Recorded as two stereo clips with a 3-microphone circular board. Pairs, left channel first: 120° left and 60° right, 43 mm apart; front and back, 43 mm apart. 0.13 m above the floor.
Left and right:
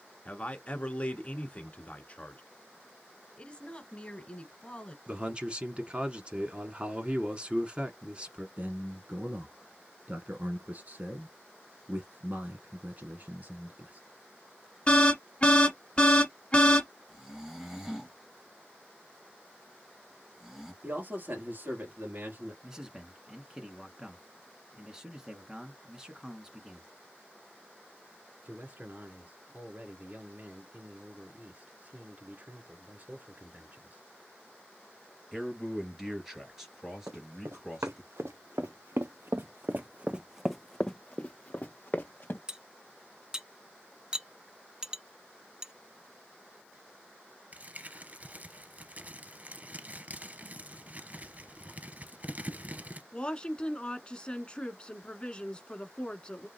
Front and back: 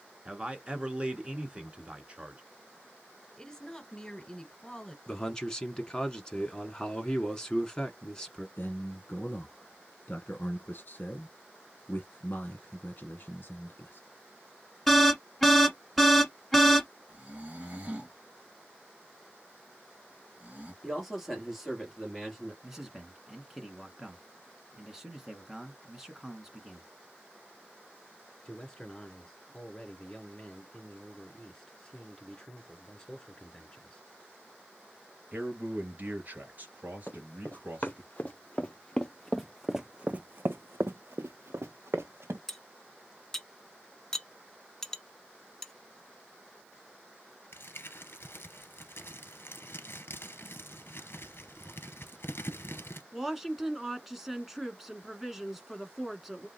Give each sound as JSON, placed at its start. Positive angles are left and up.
{"t": 0.2, "sound": "a man speaking", "azimuth_deg": 135, "distance_m": 1.3}
{"t": 3.4, "sound": "a woman speaking", "azimuth_deg": 75, "distance_m": 1.5}
{"t": 5.1, "sound": "a man speaking", "azimuth_deg": -50, "distance_m": 1.1}
{"t": 8.6, "sound": "a man speaking", "azimuth_deg": -30, "distance_m": 1.6}
{"t": 14.9, "sound": "an alarm", "azimuth_deg": 85, "distance_m": 0.9}
{"t": 17.1, "sound": "snoring", "azimuth_deg": -135, "distance_m": 2.0}
{"t": 20.8, "sound": "a man speaking", "azimuth_deg": -95, "distance_m": 3.0}
{"t": 22.6, "sound": "a man speaking", "azimuth_deg": -110, "distance_m": 1.4}
{"t": 28.4, "sound": "a man speaking", "azimuth_deg": -65, "distance_m": 1.6}
{"t": 35.3, "sound": "a man speaking", "azimuth_deg": -140, "distance_m": 2.5}
{"t": 37.1, "sound": "running footsteps", "azimuth_deg": -50, "distance_m": 2.0}
{"t": 42.5, "sound": "cutlery clinking", "azimuth_deg": -55, "distance_m": 0.7}
{"t": 47.5, "sound": "crumpling", "azimuth_deg": -15, "distance_m": 1.1}
{"t": 53.1, "sound": "a woman speaking", "azimuth_deg": 105, "distance_m": 1.1}